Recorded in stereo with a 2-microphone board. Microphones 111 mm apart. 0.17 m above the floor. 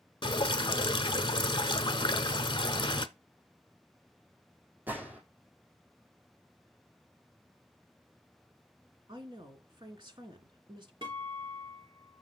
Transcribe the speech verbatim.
I know Frank's friend, Mister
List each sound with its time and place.
0.2 s dripping: 45° left (ahead or behind), 0.7 m
4.9 s a gunshot: 15° right (ahead or behind), 3 m
9.1 s a woman speaking: 45° right (ahead or behind), 2.5 m
11.0 s a guitar: 50° right (ahead or behind), 6.5 m